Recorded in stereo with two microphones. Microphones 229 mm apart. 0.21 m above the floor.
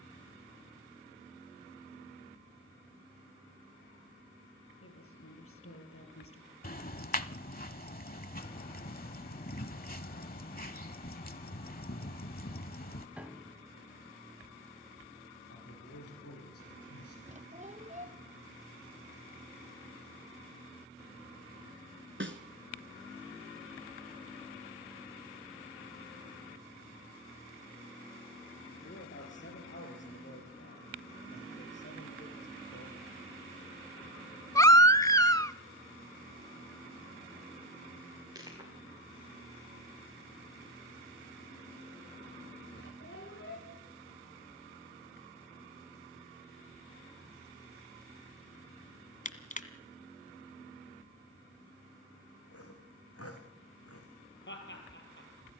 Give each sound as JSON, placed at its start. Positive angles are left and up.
{"t": 4.8, "sound": "a woman speaking", "side_deg": 65, "distance_m": 5.0}
{"t": 6.6, "sound": "ticking", "side_deg": 40, "distance_m": 0.8}
{"t": 13.2, "sound": "a piano", "side_deg": -5, "distance_m": 1.2}
{"t": 15.5, "sound": "a man speaking", "side_deg": 75, "distance_m": 8.0}
{"t": 17.3, "sound": "a squeak", "side_deg": -30, "distance_m": 2.0}
{"t": 22.2, "sound": "a snare drum", "side_deg": -55, "distance_m": 1.8}
{"t": 28.8, "sound": "a man speaking", "side_deg": 55, "distance_m": 5.0}
{"t": 34.5, "sound": "a baby crying", "side_deg": 15, "distance_m": 0.6}
{"t": 38.4, "sound": "crushing", "side_deg": -15, "distance_m": 8.0}
{"t": 42.7, "sound": "a squeak", "side_deg": 55, "distance_m": 9.5}
{"t": 49.2, "sound": "crushing", "side_deg": 35, "distance_m": 1.7}
{"t": 52.5, "sound": "sawing", "side_deg": 85, "distance_m": 4.5}
{"t": 54.5, "sound": "laughter", "side_deg": 50, "distance_m": 6.0}